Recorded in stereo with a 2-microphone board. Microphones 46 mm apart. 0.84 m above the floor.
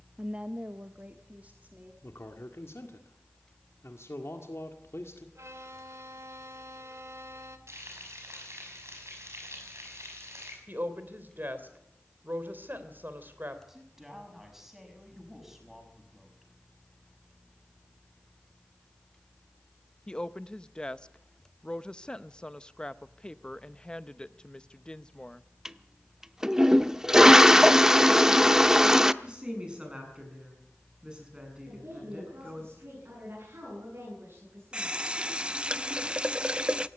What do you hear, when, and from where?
0.2 s a woman speaking: 15° right (ahead or behind), 0.8 m; by 1.9 s 35° right (ahead or behind), 2.5 m
2.0 s a man speaking: 65° left (ahead or behind), 1.9 m
5.3 s a violin: 75° right (ahead or behind), 2 m
7.7 s frying: 70° right (ahead or behind), 6.5 m
10.7 s a woman speaking: 40° right (ahead or behind), 3 m
13.7 s a woman speaking: 10° right (ahead or behind), 6 m
20.1 s a woman speaking: 15° left (ahead or behind), 0.6 m
25.6 s a toilet flushing: 10° right (ahead or behind), 0.6 m
29.2 s a woman speaking: 15° right (ahead or behind), 7.5 m
31.6 s a woman speaking: 55° right (ahead or behind), 10 m
34.7 s a running tap: 20° right (ahead or behind), 0.6 m